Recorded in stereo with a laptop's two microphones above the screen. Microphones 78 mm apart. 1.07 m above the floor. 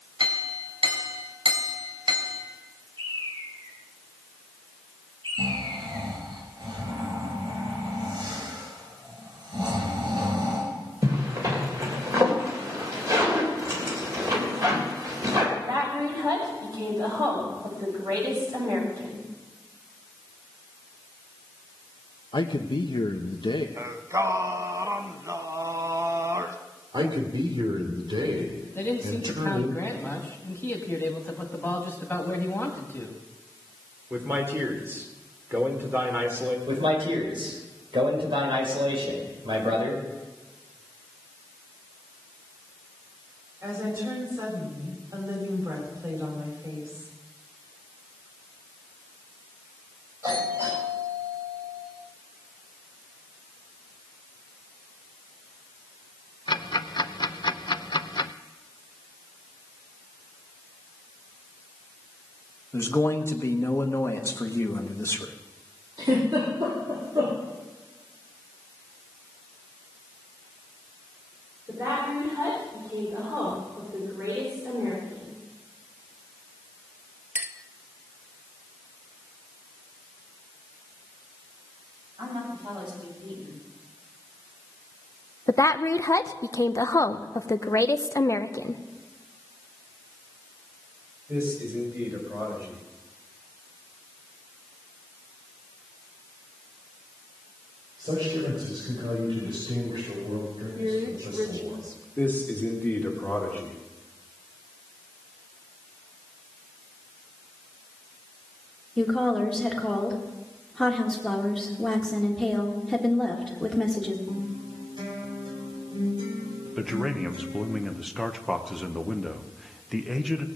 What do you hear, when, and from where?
0.2 s a clink: 70° right (ahead or behind), 3 m
3.0 s a bird: 80° right, 3.5 m
5.4 s snoring: 60° right (ahead or behind), 5 m
11.0 s a zipper: 45° right (ahead or behind), 3 m
15.6 s a woman speaking: 50° right (ahead or behind), 6.5 m
22.3 s a man speaking: 70° left (ahead or behind), 0.9 m
23.8 s singing: 40° right (ahead or behind), 1.2 m
26.9 s a man speaking: 70° right (ahead or behind), 2.5 m
28.8 s a man speaking: 25° left (ahead or behind), 1.7 m
34.1 s a man speaking: 25° right (ahead or behind), 3 m
36.7 s a man speaking: 90° right, 3.5 m
43.6 s a woman speaking: 35° right (ahead or behind), 4 m
50.2 s a doorbell: 50° right (ahead or behind), 8 m
56.5 s ticking: 65° left (ahead or behind), 0.5 m
62.7 s a man speaking: 30° left (ahead or behind), 1.0 m
66.0 s a giggle: 55° right (ahead or behind), 6.5 m
71.7 s a woman speaking: 40° right (ahead or behind), 4 m
77.3 s a clink: 25° right (ahead or behind), 1.0 m
82.2 s a woman speaking: 85° right, 8.5 m
85.5 s a woman speaking: 40° left (ahead or behind), 0.5 m
91.3 s a man speaking: 25° right (ahead or behind), 3 m
98.0 s a man speaking: 85° right, 5 m
100.8 s a woman speaking: 45° right (ahead or behind), 1.3 m
102.2 s a man speaking: 20° left (ahead or behind), 1.5 m
109.0 s a woman speaking: 5° left (ahead or behind), 1.6 m
114.3 s a guitar: 80° right, 3 m
116.8 s a man speaking: 5° right (ahead or behind), 0.9 m